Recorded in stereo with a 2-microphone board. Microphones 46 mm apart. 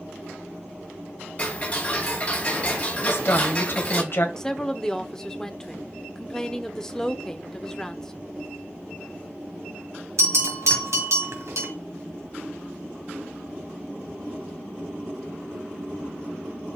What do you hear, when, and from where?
1.4 s ticking: 35° left (ahead or behind), 5 m
3.0 s a woman speaking: 55° left (ahead or behind), 2 m
4.4 s a woman speaking: 15° left (ahead or behind), 1.1 m
10.2 s a bell: 70° right (ahead or behind), 2.0 m